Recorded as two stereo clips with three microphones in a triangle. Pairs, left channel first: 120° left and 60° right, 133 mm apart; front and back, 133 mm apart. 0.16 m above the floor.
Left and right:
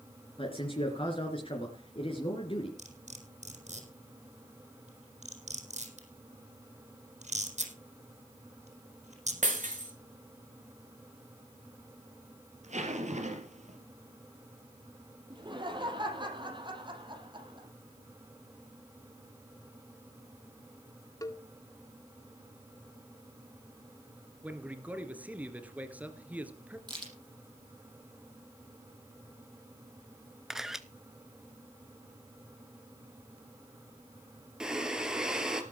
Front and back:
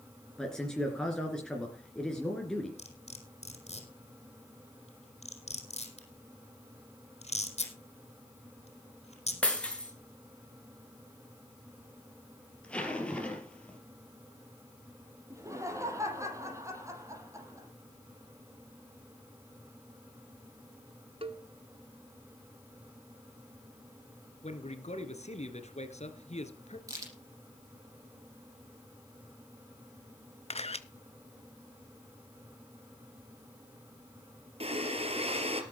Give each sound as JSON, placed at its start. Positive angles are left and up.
{"t": 0.4, "sound": "a man speaking", "azimuth_deg": 85, "distance_m": 3.0}
{"t": 2.8, "sound": "cutlery clinking", "azimuth_deg": -35, "distance_m": 4.0}
{"t": 9.4, "sound": "breaking glass", "azimuth_deg": -80, "distance_m": 2.5}
{"t": 12.6, "sound": "a zipper", "azimuth_deg": -80, "distance_m": 3.5}
{"t": 15.3, "sound": "laughter", "azimuth_deg": -115, "distance_m": 5.0}
{"t": 21.2, "sound": "a cowbell", "azimuth_deg": 175, "distance_m": 1.0}
{"t": 24.4, "sound": "a man speaking", "azimuth_deg": 15, "distance_m": 2.5}
{"t": 26.9, "sound": "a crack", "azimuth_deg": -115, "distance_m": 6.5}
{"t": 30.5, "sound": "a camera shutter", "azimuth_deg": 25, "distance_m": 0.9}
{"t": 34.6, "sound": "breathing", "azimuth_deg": -145, "distance_m": 2.5}